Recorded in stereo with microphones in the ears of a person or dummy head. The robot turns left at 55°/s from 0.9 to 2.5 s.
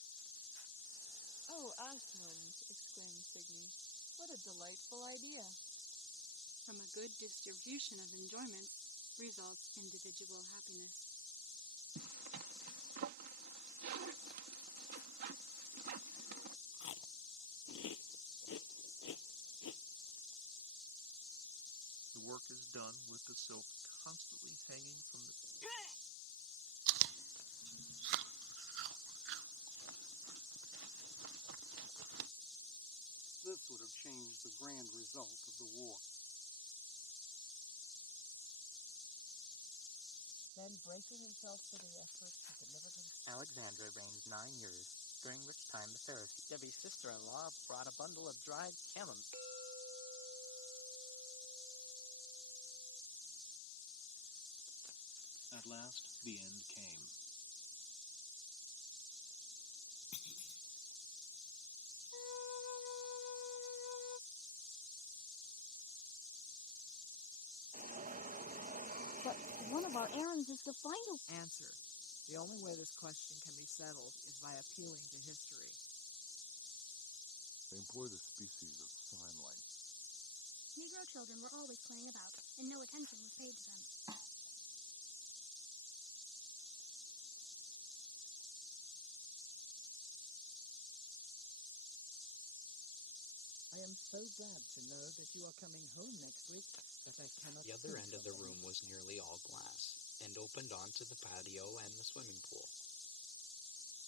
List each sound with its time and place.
1.5 s a woman speaking: 35° left; by 5.6 s 20° right
6.7 s a woman speaking: 55° right (ahead or behind)
11.9 s a zipper: 60° right (ahead or behind)
16.7 s chewing: 55° left (ahead or behind)
22.1 s a man speaking: 80° right
25.4 s a shout: 5° left (ahead or behind)
26.9 s chewing: 70° right (ahead or behind)
33.4 s a man speaking: 15° left (ahead or behind)
40.6 s a woman speaking: 25° left (ahead or behind)
43.3 s a man speaking: 20° right (ahead or behind)
46.5 s a man speaking: 80° left
49.3 s a clink: 50° right (ahead or behind)
55.5 s a man speaking: 35° left (ahead or behind)
60.1 s a clunk: 35° left (ahead or behind)
62.1 s a flute: 65° left (ahead or behind)
67.7 s an alarm: 35° right (ahead or behind)
69.2 s a woman speaking: 30° left (ahead or behind)
71.3 s a woman speaking: 50° left (ahead or behind)
77.7 s a man speaking: 10° left (ahead or behind)
80.8 s a woman speaking: 50° right (ahead or behind)
84.1 s a snare drum: 20° right (ahead or behind)
93.7 s a man speaking: 50° right (ahead or behind)
97.6 s a man speaking: 45° left (ahead or behind)